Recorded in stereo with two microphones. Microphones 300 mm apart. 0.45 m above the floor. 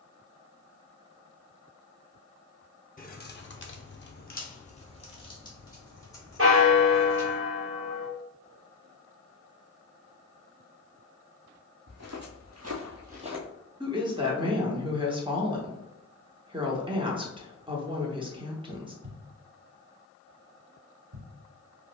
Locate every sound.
3.0 s keys jangling: 30° left (ahead or behind), 0.7 m; by 7.4 s 10° left (ahead or behind), 2.5 m
6.4 s a bell: 50° right (ahead or behind), 1.2 m
11.9 s footsteps: 55° right (ahead or behind), 1.2 m; by 13.4 s 15° right (ahead or behind), 1.1 m
13.8 s a woman speaking: 15° right (ahead or behind), 0.7 m
19.0 s a thud: 80° right, 1.1 m